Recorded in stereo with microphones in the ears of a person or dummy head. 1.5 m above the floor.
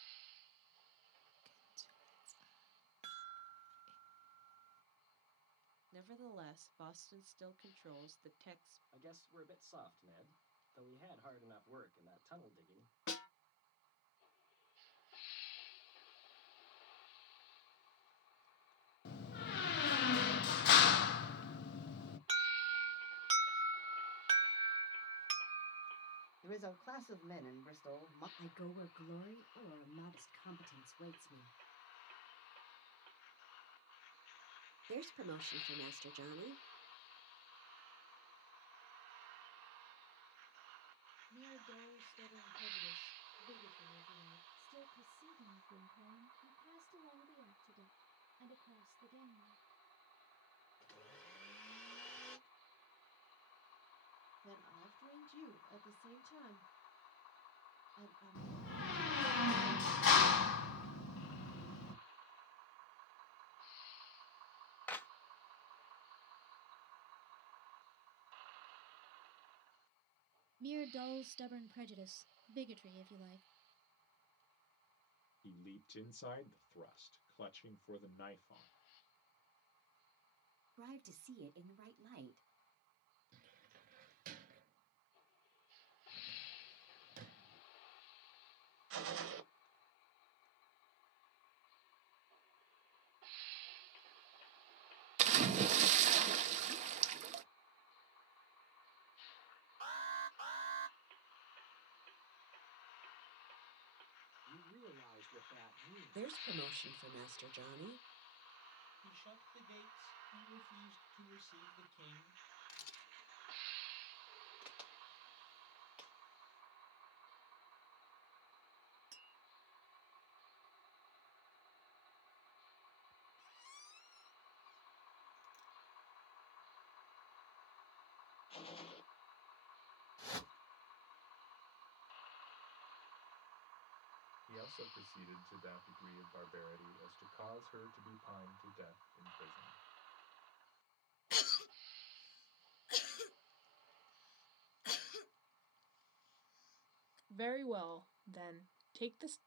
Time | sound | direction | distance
1.4 | whispering | 35° right (ahead or behind) | 0.5 m
3.0 | a chime | 35° right (ahead or behind) | 0.6 m
5.9 | a woman speaking | 65° right (ahead or behind) | 0.6 m
8.9 | a man speaking | 15° right (ahead or behind) | 3 m
13.1 | a snare drum | 65° left (ahead or behind) | 1.2 m
19.1 | a door slam | 55° left (ahead or behind) | 0.6 m
22.3 | an alarm | 35° right (ahead or behind) | 1.5 m
26.4 | a man speaking | 10° left (ahead or behind) | 1.3 m
28.4 | a woman speaking | 45° left (ahead or behind) | 1.3 m
34.9 | a woman speaking | 75° right (ahead or behind) | 0.8 m
41.3 | a woman speaking | 10° left (ahead or behind) | 2 m
44.6 | a woman speaking | 50° right (ahead or behind) | 1.7 m
50.8 | a blender | 5° left (ahead or behind) | 3.5 m
54.4 | a woman speaking | 15° left (ahead or behind) | 1.7 m
58.4 | a door slam | 70° left (ahead or behind) | 1.8 m
64.9 | a clap | 10° left (ahead or behind) | 0.6 m
70.6 | a woman speaking | 45° right (ahead or behind) | 0.6 m
75.4 | a man speaking | 50° left (ahead or behind) | 0.8 m
80.8 | a woman speaking | 55° right (ahead or behind) | 0.8 m
83.3 | a cupboard door | 45° right (ahead or behind) | 0.5 m
88.9 | a gunshot | 65° right (ahead or behind) | 1.0 m
95.2 | a splash | 35° right (ahead or behind) | 0.7 m
99.8 | an alarm | 35° right (ahead or behind) | 3 m
104.5 | a man speaking | 5° right (ahead or behind) | 2.5 m
106.2 | a woman speaking | 60° right (ahead or behind) | 0.9 m
109.0 | a man speaking | 30° right (ahead or behind) | 2.5 m
112.7 | a camera shutter | 75° left (ahead or behind) | 1.3 m
114.6 | a crack | 5° right (ahead or behind) | 2.5 m
119.1 | tapping | 45° right (ahead or behind) | 1.8 m
123.4 | a squeak | 70° left (ahead or behind) | 1.1 m
128.5 | a gunshot | 30° left (ahead or behind) | 0.6 m
130.2 | a whoosh | 15° left (ahead or behind) | 2 m
134.5 | a man speaking | 30° right (ahead or behind) | 1.9 m
141.3 | a cough | 45° left (ahead or behind) | 0.7 m
147.3 | a woman speaking | 20° right (ahead or behind) | 0.7 m